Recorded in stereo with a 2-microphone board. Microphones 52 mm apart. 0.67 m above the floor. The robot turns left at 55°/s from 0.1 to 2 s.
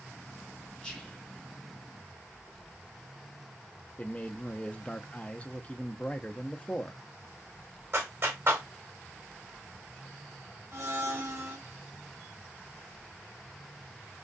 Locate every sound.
0.8 s whispering: 15° left (ahead or behind), 1.1 m; by 1.2 s 30° left (ahead or behind), 1.1 m
4.0 s a man speaking: 25° left (ahead or behind), 0.6 m
7.9 s a clap: 50° right (ahead or behind), 2 m
10.7 s a blender: 75° right (ahead or behind), 1.7 m